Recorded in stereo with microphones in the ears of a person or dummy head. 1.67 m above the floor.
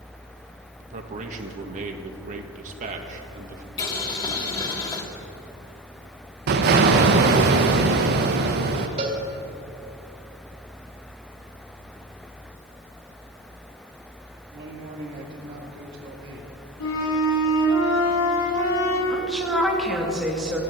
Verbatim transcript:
Preparations were made with great dispatch, and the I'm sure I can't say certain.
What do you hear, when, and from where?
0.8 s a man speaking: 45° right (ahead or behind), 1.8 m
3.8 s boiling: 25° left (ahead or behind), 1.9 m
6.5 s an explosion: 50° right (ahead or behind), 1.2 m
9.0 s a cowbell: 35° right (ahead or behind), 3 m
14.5 s a man speaking: 40° right (ahead or behind), 2.5 m
16.8 s a flute: 75° left (ahead or behind), 3 m
19.1 s a woman speaking: 5° right (ahead or behind), 2.5 m